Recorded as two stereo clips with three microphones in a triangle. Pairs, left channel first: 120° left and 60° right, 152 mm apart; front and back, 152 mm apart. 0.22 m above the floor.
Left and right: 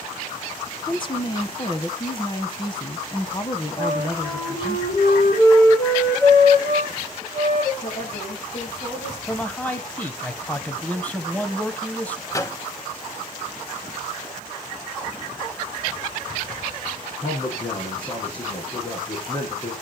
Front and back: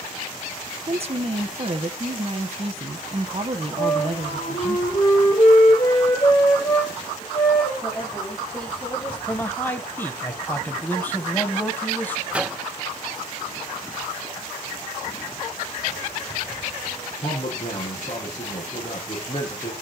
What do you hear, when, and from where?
0.9 s a woman speaking: 160° left, 1.3 m
3.8 s a flute: 55° left, 7.5 m
7.8 s a woman speaking: 85° left, 9.5 m
9.3 s a man speaking: 55° left, 1.3 m
12.3 s a microwave: 115° left, 0.7 m
17.2 s a man speaking: 60° left, 6.5 m